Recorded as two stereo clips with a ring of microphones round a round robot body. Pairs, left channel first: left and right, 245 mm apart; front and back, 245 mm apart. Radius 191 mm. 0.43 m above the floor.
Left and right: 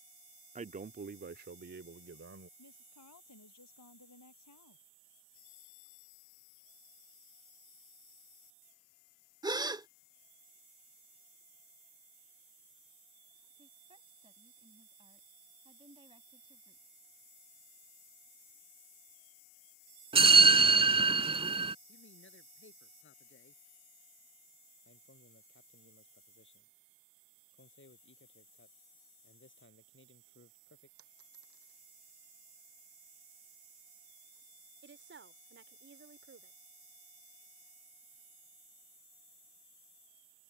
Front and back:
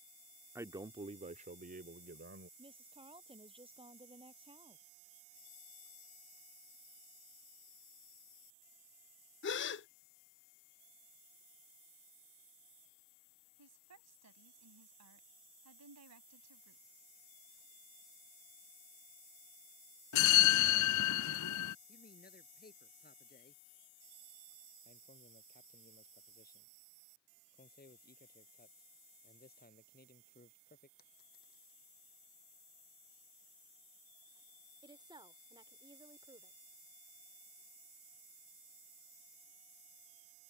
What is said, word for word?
I don't believe I shall be able to get on. Missus Carlton has just gone to the next house. His first studies in his art had been directed to Ruth. Give me another paper, Papa Day. I informed them of Captain Nemo's proposition. Conseil was eager to accept, and this time the Canadian proved perfect. It is so, and I can easily prove it.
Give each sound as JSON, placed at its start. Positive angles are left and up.
{"t": 0.6, "sound": "a man speaking", "azimuth_deg": -110}
{"t": 2.6, "sound": "a woman speaking", "azimuth_deg": 110}
{"t": 9.4, "sound": "a gasp", "azimuth_deg": -20}
{"t": 13.6, "sound": "a woman speaking", "azimuth_deg": -165}
{"t": 20.1, "sound": "a bell", "azimuth_deg": -20}
{"t": 21.9, "sound": "a man speaking", "azimuth_deg": 50}
{"t": 24.9, "sound": "a man speaking", "azimuth_deg": 50}
{"t": 31.0, "sound": "a dropped coin", "azimuth_deg": -65}
{"t": 34.8, "sound": "a woman speaking", "azimuth_deg": -110}